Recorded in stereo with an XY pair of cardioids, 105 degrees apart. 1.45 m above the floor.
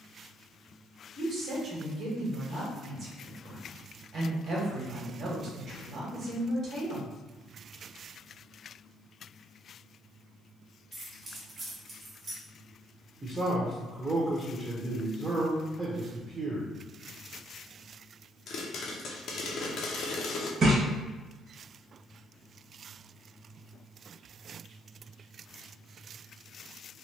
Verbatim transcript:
You said you would give me your love, answered the dwarf, and everybody knows that your love is in your tail. Besides, the crocus which had been reserved had disappeared.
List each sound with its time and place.
1.2 s a woman speaking: 60° right, 1.4 m
10.9 s keys jangling: 45° right, 1.2 m
13.2 s a man speaking: 30° right, 0.8 m
18.5 s a pop: 65° left, 0.7 m
20.6 s a splash: 50° right, 1.4 m